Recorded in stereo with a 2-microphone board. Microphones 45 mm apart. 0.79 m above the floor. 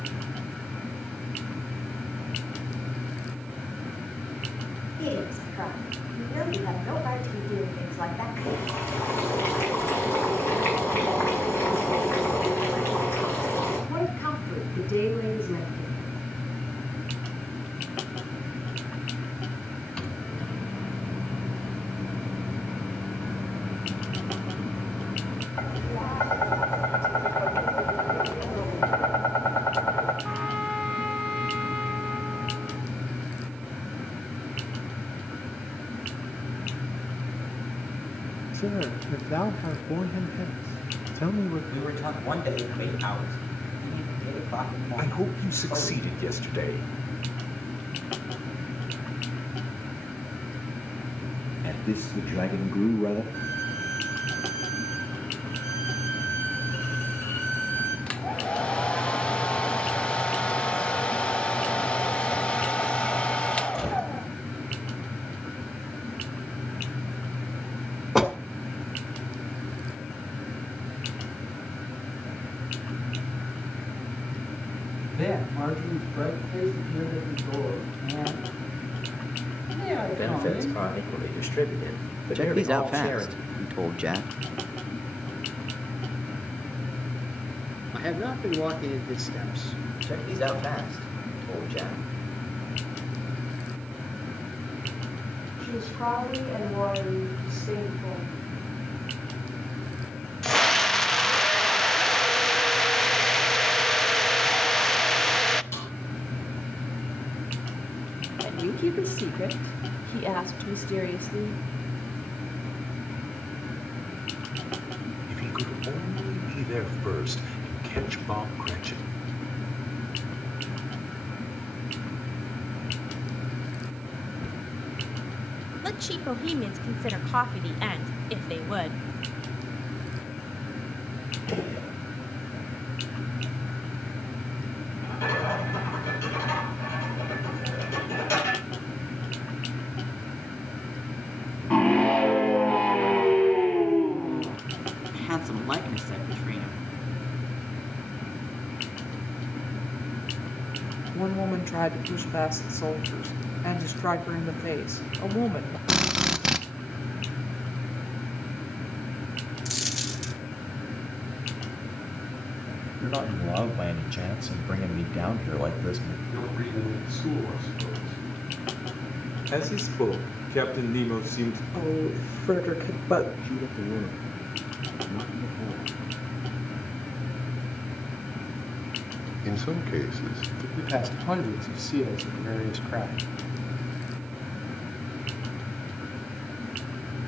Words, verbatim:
Idiots, Carl. You really have no right to be doing things like that. What a comfort the daylight is lengthening. Sir, if thou have borne him hence, tell me what... You return one day in eight hours. eight o'clock in the morning. I hope you succeeded oh. yesterday. At this, the dragon grew rather... Then Marjorie's bright face appeared at the door, and may I benefits come in? Are equally distributed, but check these out fast, charity. He told Jack. I have not been walking in his steps. Check these out fast, he told Jack. Choose Crowley and Rory, disdainful. Can you keep a secret? He asked mysteriously. If he could only be there first and catch Bob Cratchit. Let cheap bohemians consider coffee the end, if they would. Handsome likeness, said Katrina. One woman tried to push past the soldiers and to strike her in the face. A woman. You're not in love by any chance and bringing me down here like this. You don't read them in school, I suppose. As he spoke, Captain Nemo seemed... Oh, if Frederick had but... Shoot at the worm, but not in the core. In some cases, we passed hundreds of seals at the various cracks.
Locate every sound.
5.0 s a woman speaking: 50° left (ahead or behind), 7 m
8.4 s boiling: 65° left (ahead or behind), 8.5 m
13.9 s a woman speaking: 50° left (ahead or behind), 8.5 m
20.0 s a microwave: 20° left (ahead or behind), 1.7 m
25.6 s tapping: 80° left, 2.5 m
30.2 s a trumpet: centre (ahead or behind), 1.7 m
38.5 s a man speaking: 70° left (ahead or behind), 1.3 m
41.7 s a man speaking: 75° left (ahead or behind), 4.5 m
45.0 s a man speaking: 70° left (ahead or behind), 2 m
51.6 s a man speaking: 55° left (ahead or behind), 1.5 m
53.3 s a violin: 60° left (ahead or behind), 4 m
58.1 s a hair dryer: 25° left (ahead or behind), 0.6 m
63.7 s a gunshot: 20° left (ahead or behind), 3.5 m
68.2 s a door slam: centre (ahead or behind), 1.8 m
75.1 s a man speaking: 25° left (ahead or behind), 5 m
80.1 s a man speaking: 70° left (ahead or behind), 3 m
82.3 s a man speaking: 20° right (ahead or behind), 0.5 m
87.9 s a man speaking: 5° right (ahead or behind), 1.8 m
90.1 s a man speaking: 30° left (ahead or behind), 4.5 m
95.6 s a woman speaking: 30° left (ahead or behind), 5 m
100.4 s a scream: 10° left (ahead or behind), 0.7 m
105.7 s a snare drum: 70° left (ahead or behind), 9 m
108.4 s a woman speaking: 40° left (ahead or behind), 1.8 m
115.3 s a man speaking: centre (ahead or behind), 3 m
118.0 s a cupboard door: 60° right (ahead or behind), 0.6 m
124.4 s a cupboard door: 10° left (ahead or behind), 4.5 m
125.8 s a woman speaking: centre (ahead or behind), 0.7 m
131.5 s a gunshot: 65° left (ahead or behind), 2.5 m
135.0 s a rattle: 80° left, 9 m
141.7 s a scream: 25° left (ahead or behind), 1.6 m
145.1 s a woman speaking: 5° right (ahead or behind), 1.7 m
151.1 s a woman speaking: 65° left (ahead or behind), 1.6 m
155.9 s a drill: 10° right (ahead or behind), 0.8 m
159.7 s a dropped coin: centre (ahead or behind), 0.8 m
163.0 s a man speaking: centre (ahead or behind), 1.5 m
166.2 s a man speaking: 40° left (ahead or behind), 5.5 m
169.5 s a man speaking: 70° left (ahead or behind), 2 m
171.7 s a woman speaking: 60° left (ahead or behind), 2.5 m
173.4 s a man speaking: 35° left (ahead or behind), 0.9 m
179.4 s a man speaking: 20° left (ahead or behind), 1.6 m
180.8 s a man speaking: 10° left (ahead or behind), 2 m